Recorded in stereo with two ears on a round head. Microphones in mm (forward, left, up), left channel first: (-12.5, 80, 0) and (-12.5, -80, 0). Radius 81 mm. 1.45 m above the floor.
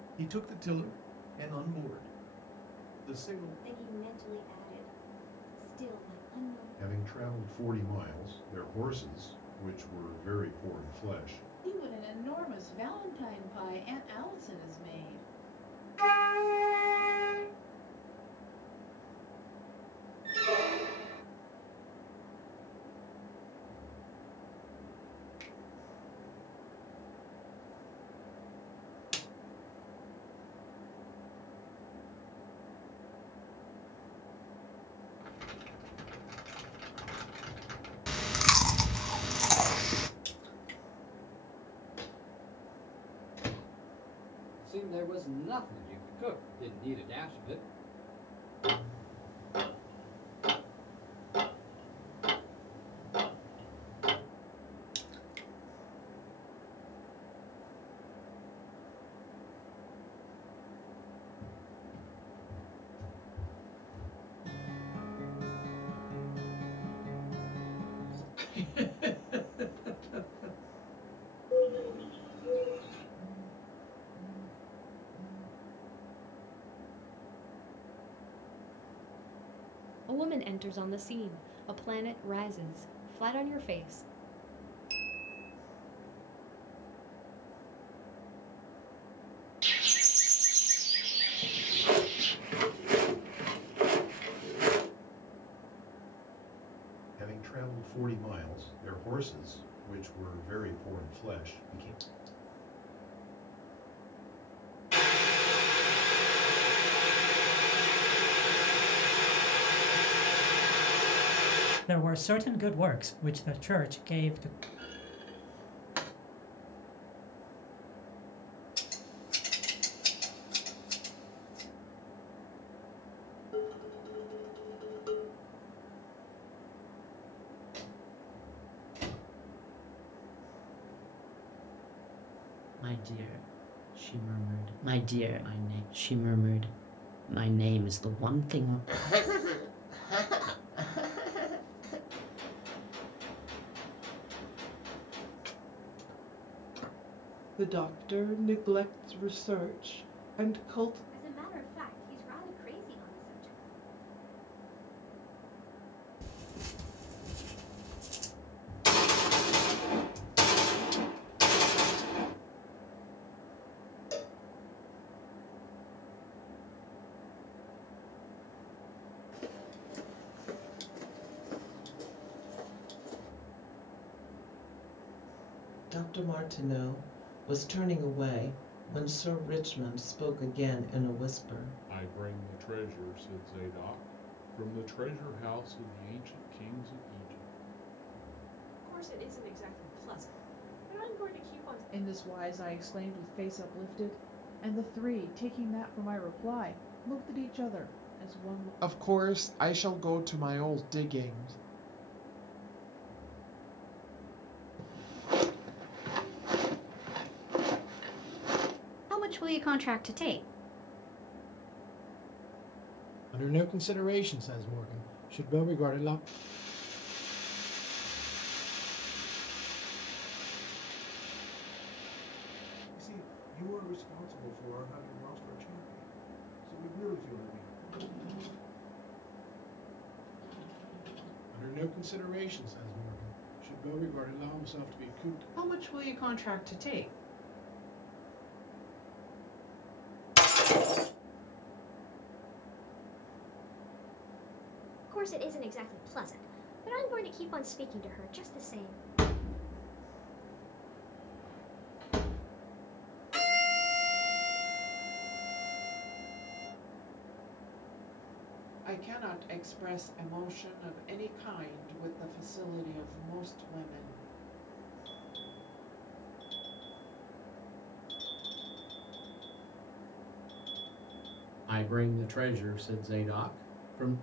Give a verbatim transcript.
He took the tiller and on board. The sailor, then he mentally added, still an unknown. Having traveled forty miles, their horses, which were very poor in flesh. See what an enormous Valentine pie Aunt Allison has made. Seemed there was nothing you could cook that didn't need a dash of it. A woman enters on the scene. A planet rises. Flat on your face. Having traveled forty miles, their horses, which were very poor in flesh, became... There were certain good works which the church gave to... My dear, she murmured. My dear, my name, she murmured. My name is the one thing... The doctor neglects research and cult... As a matter of fact, he's rather crazy on the subject. Doctor Martineau was turning away when Sir Richmond spoke again in a whisper. I bring the treasure, said Zadok, from the treasure house of the ancient kings of Egypt. Of course, it isn't exactly pleasant, but I'm going to keep on... In this wise, I exclaimed with face uplifted, and the three, taking that for my reply, looked at each other as one... Lo- of course, I shall go to my old diggings. Will you contract to take? Under no consideration, says Morgan, should well-regarded law... You see, you are responsible for our having lost our champion, so we really feel that we have... Under no consideration, says Morgan, should well-regarded allow himself to be cooped... How much will you contract to take? Of course, it isn't exactly pleasant, but I'm going to keep on speaking to her just the same. I cannot express emotion of any kind with the facility of most women. I bring the treasure, said Zadok, from...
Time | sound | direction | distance
0.2 | a man speaking | 85° right | 0.8 m
3.6 | a woman speaking | 35° left (ahead or behind) | 1.9 m
6.8 | a man speaking | 15° left (ahead or behind) | 1.4 m
11.6 | a woman speaking | 35° left (ahead or behind) | 1.8 m
16.0 | a flute | 15° left (ahead or behind) | 1.4 m
20.2 | a squeak | 35° right (ahead or behind) | 0.8 m
25.4 | a finger snap | 20° right (ahead or behind) | 1.6 m
29.1 | a snare drum | centre (ahead or behind) | 0.6 m
35.2 | crumpling | centre (ahead or behind) | 2.5 m
38.1 | chewing | 5° left (ahead or behind) | 0.6 m
40.2 | a crack | 10° left (ahead or behind) | 2.5 m
42.0 | a microwave | 15° left (ahead or behind) | 0.6 m
44.6 | a man speaking | 30° right (ahead or behind) | 1.0 m
48.6 | ticking | 70° right (ahead or behind) | 1.4 m
55.0 | a crack | 60° right (ahead or behind) | 0.8 m
61.4 | a cupboard door | 50° left (ahead or behind) | 1.3 m
64.5 | a guitar | 35° right (ahead or behind) | 1.0 m
68.4 | a giggle | 30° left (ahead or behind) | 2.5 m
71.5 | a bird | 20° left (ahead or behind) | 1.7 m
73.2 | a phone buzzing | 55° right (ahead or behind) | 1.9 m
80.1 | a woman speaking | 40° right (ahead or behind) | 0.7 m
84.9 | a clink | 55° right (ahead or behind) | 1.3 m
89.6 | a bird | 40° right (ahead or behind) | 0.7 m
91.4 | a drawer | 50° right (ahead or behind) | 0.9 m
97.2 | a man speaking | 10° left (ahead or behind) | 3 m
102.0 | a clink | 30° left (ahead or behind) | 1.6 m
104.9 | boiling | 40° left (ahead or behind) | 2 m
111.9 | a man speaking | 50° left (ahead or behind) | 0.7 m
114.6 | a clunk | 10° right (ahead or behind) | 0.6 m
118.8 | scissors | 30° left (ahead or behind) | 2.5 m
123.5 | dishes clattering | 25° right (ahead or behind) | 1.6 m
127.7 | a microwave | 40° right (ahead or behind) | 1.3 m
132.8 | a woman speaking | 70° right (ahead or behind) | 1.3 m
134.8 | a woman speaking | 40° right (ahead or behind) | 0.7 m
138.9 | laughter | 25° left (ahead or behind) | 1.3 m
142.1 | a gunshot | 30° left (ahead or behind) | 2.5 m
145.4 | chopping | 40° left (ahead or behind) | 2.5 m
147.6 | a woman speaking | 30° right (ahead or behind) | 1.2 m
151.1 | a woman speaking | 10° left (ahead or behind) | 2.5 m
156.2 | tearing paper | 15° right (ahead or behind) | 0.9 m
158.7 | a gunshot | 25° left (ahead or behind) | 2 m
164.1 | a cowbell | 15° left (ahead or behind) | 0.6 m
169.3 | footsteps | 5° left (ahead or behind) | 1.7 m
175.9 | a woman speaking | 35° left (ahead or behind) | 2.0 m
181.9 | a man speaking | 55° left (ahead or behind) | 1.2 m
188.8 | a woman speaking | 15° right (ahead or behind) | 2.0 m
191.9 | a woman speaking | centre (ahead or behind) | 0.7 m
198.8 | a woman speaking | 25° right (ahead or behind) | 0.7 m
204.8 | a drawer | 25° right (ahead or behind) | 0.5 m
209.1 | a woman speaking | 5° right (ahead or behind) | 0.9 m
213.3 | a man speaking | 25° left (ahead or behind) | 0.6 m
216.3 | keys jangling | 40° left (ahead or behind) | 2 m
223.0 | a man speaking | 40° left (ahead or behind) | 2 m
227.8 | a drawer | 40° left (ahead or behind) | 2 m
231.5 | a man speaking | 70° right (ahead or behind) | 1.2 m
235.6 | a woman speaking | 25° left (ahead or behind) | 2 m
240.4 | breaking glass | 35° left (ahead or behind) | 3 m
245.1 | a woman speaking | 5° left (ahead or behind) | 0.7 m
249.2 | a thud | 10° left (ahead or behind) | 1.1 m
253.3 | a violin | centre (ahead or behind) | 3 m
258.9 | a woman speaking | 45° right (ahead or behind) | 1.2 m
265.1 | a bell | 5° left (ahead or behind) | 2.5 m
271.7 | a man speaking | 70° right (ahead or behind) | 1.4 m